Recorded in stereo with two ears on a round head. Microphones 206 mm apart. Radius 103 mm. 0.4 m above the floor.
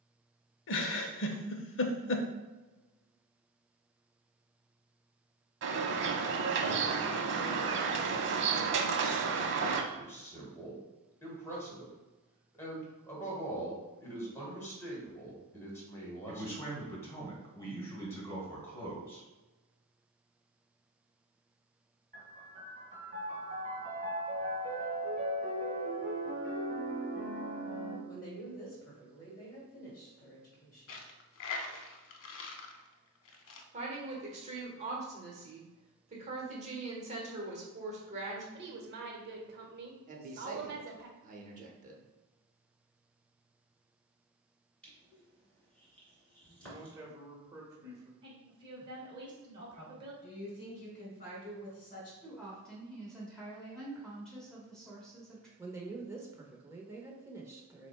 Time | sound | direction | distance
0.7 | a giggle | 55° left (ahead or behind) | 0.6 m
5.6 | a bird | 50° right (ahead or behind) | 0.6 m
9.9 | a man speaking | 10° left (ahead or behind) | 1.6 m
16.2 | a man speaking | 10° left (ahead or behind) | 1.8 m
22.1 | a piano | 35° right (ahead or behind) | 2 m
28.1 | a woman speaking | 20° left (ahead or behind) | 1.3 m
30.9 | a dropped coin | 60° left (ahead or behind) | 0.6 m
33.7 | a woman speaking | 30° right (ahead or behind) | 1.3 m
38.5 | a woman speaking | 45° right (ahead or behind) | 1.1 m
40.1 | a man speaking | 35° right (ahead or behind) | 0.9 m
44.8 | crushing | 5° left (ahead or behind) | 2 m
46.6 | a man speaking | 15° right (ahead or behind) | 1.1 m
48.2 | a woman speaking | 20° right (ahead or behind) | 1.6 m
50.2 | a woman speaking | 35° left (ahead or behind) | 1.9 m
52.2 | a woman speaking | 5° left (ahead or behind) | 1.6 m
55.6 | a woman speaking | 10° right (ahead or behind) | 0.8 m